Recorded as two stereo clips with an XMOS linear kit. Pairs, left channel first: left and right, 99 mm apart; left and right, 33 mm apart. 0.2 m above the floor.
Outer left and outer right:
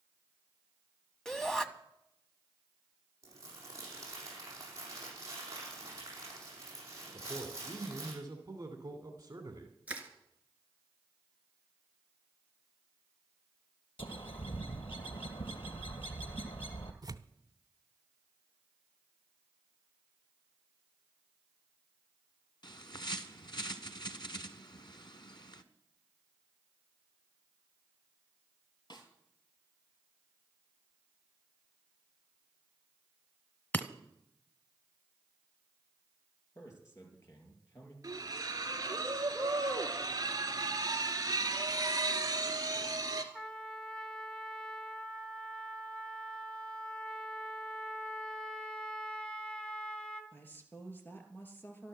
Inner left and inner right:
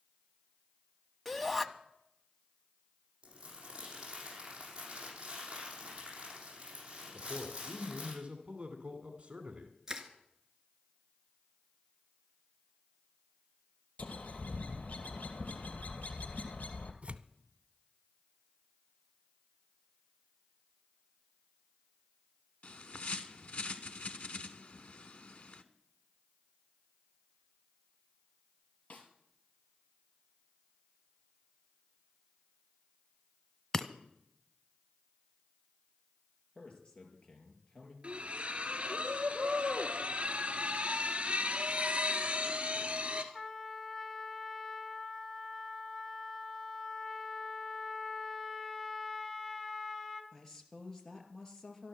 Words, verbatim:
The Fourth Union is a political absurdity. First, said the king, tell me... I suppose that must suffer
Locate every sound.
1.2 s a shout: 5° left (ahead or behind), 1.2 m
3.2 s crumpling: 35° right (ahead or behind), 7 m
7.1 s a man speaking: 35° right (ahead or behind), 2.5 m
9.9 s crushing: 15° right (ahead or behind), 2 m
14.0 s a bird: 65° left (ahead or behind), 2.0 m
17.0 s tearing paper: 45° right (ahead or behind), 0.7 m
22.6 s a bird: 50° left (ahead or behind), 1.0 m
28.9 s a snare drum: 50° left (ahead or behind), 2 m
33.7 s breaking glass: 15° left (ahead or behind), 0.9 m
36.5 s a man speaking: 30° left (ahead or behind), 5.5 m
38.0 s a splash: 40° right (ahead or behind), 1.8 m
43.3 s a trumpet: 5° left (ahead or behind), 1.3 m
50.3 s a woman speaking: 20° left (ahead or behind), 3 m